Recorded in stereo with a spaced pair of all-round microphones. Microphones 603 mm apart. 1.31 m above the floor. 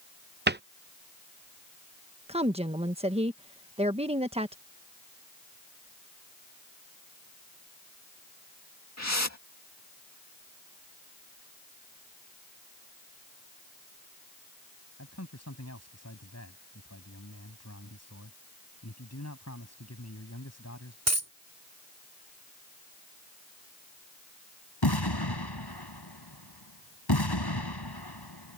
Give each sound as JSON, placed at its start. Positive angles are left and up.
{"t": 0.5, "sound": "a cupboard door", "side_deg": -20}
{"t": 2.3, "sound": "a woman speaking", "side_deg": -10}
{"t": 9.0, "sound": "a whoosh", "side_deg": 25}
{"t": 15.0, "sound": "a man speaking", "side_deg": 25}
{"t": 21.1, "sound": "a dropped coin", "side_deg": -25}
{"t": 24.8, "sound": "an explosion", "side_deg": 40}